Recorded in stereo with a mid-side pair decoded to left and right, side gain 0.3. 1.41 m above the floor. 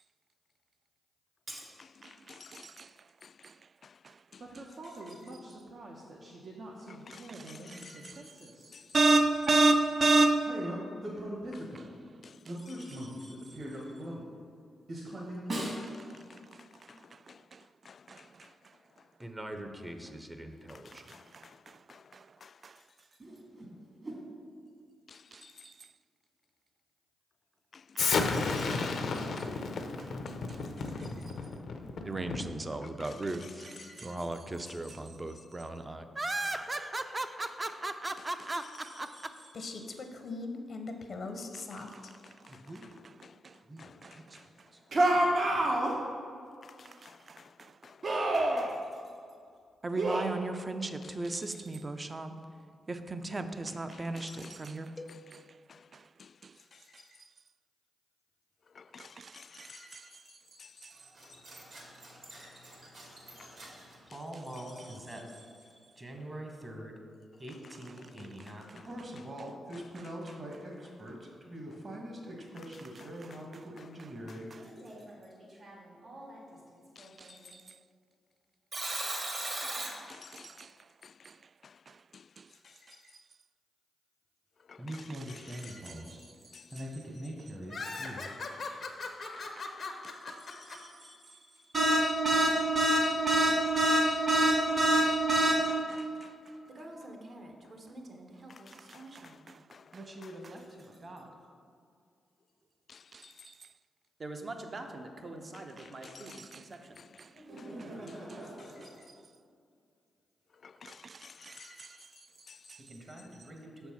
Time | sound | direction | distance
1.5 | breaking glass | 45° right | 1.9 m
4.4 | a woman speaking | 65° right | 0.8 m
8.9 | an alarm | 55° right | 0.5 m
10.5 | a man speaking | 55° right | 1.6 m
15.5 | a snare drum | 55° right | 2.5 m
19.2 | a man speaking | 25° right | 0.7 m
23.2 | a whoosh | 50° right | 1.8 m
28.0 | an explosion | 70° left | 0.7 m
32.0 | a man speaking | 30° right | 0.5 m
36.1 | laughter | 30° right | 0.5 m
39.5 | a woman speaking | 60° left | 0.8 m
42.5 | a man speaking | 30° right | 1.1 m
44.9 | a shout | 60° right | 1.0 m
48.0 | a scream | 55° right | 0.6 m
49.8 | a woman speaking | 35° right | 0.5 m
55.0 | a cowbell | 5° left | 0.5 m
60.9 | cutlery clinking | 65° right | 2.0 m
64.1 | a man speaking | 40° right | 1.3 m
68.7 | a man speaking | 50° right | 1.7 m
74.5 | a woman speaking | 70° right | 2 m
78.7 | a buzzer | 60° right | 1.8 m
84.8 | a man speaking | 30° right | 1.0 m
87.7 | laughter | 65° left | 0.7 m
91.7 | an alarm | 55° right | 2.5 m
96.7 | a woman speaking | 55° right | 1.1 m
99.9 | a woman speaking | 40° right | 1.3 m
104.2 | a man speaking | 55° right | 0.8 m
107.3 | laughter | 65° right | 2 m
112.8 | a man speaking | 50° right | 1.4 m